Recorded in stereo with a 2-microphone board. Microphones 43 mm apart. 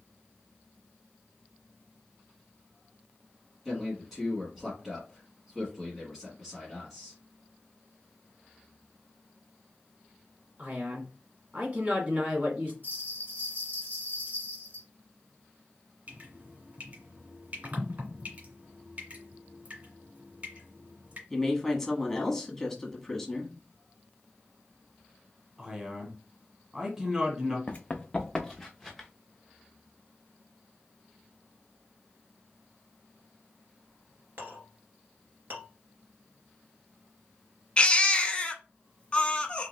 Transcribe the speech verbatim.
Gently the two were plucked up. Swiftly they were set beside us. Ion, I cannot deny what you... You may find someone else, suggested the prisoner. Ion, I cannot deny...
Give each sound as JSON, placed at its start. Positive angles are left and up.
{"t": 3.6, "sound": "a man speaking", "side_deg": -10, "distance_m": 1.5}
{"t": 10.6, "sound": "a man speaking", "side_deg": -35, "distance_m": 1.8}
{"t": 12.8, "sound": "a bell", "side_deg": -50, "distance_m": 2.5}
{"t": 16.1, "sound": "dripping", "side_deg": -35, "distance_m": 2.0}
{"t": 21.3, "sound": "a woman speaking", "side_deg": 10, "distance_m": 1.2}
{"t": 25.6, "sound": "a man speaking", "side_deg": -10, "distance_m": 1.0}
{"t": 27.7, "sound": "running footsteps", "side_deg": 35, "distance_m": 0.7}
{"t": 34.4, "sound": "a clink", "side_deg": -55, "distance_m": 1.7}
{"t": 37.8, "sound": "a baby crying", "side_deg": 25, "distance_m": 0.7}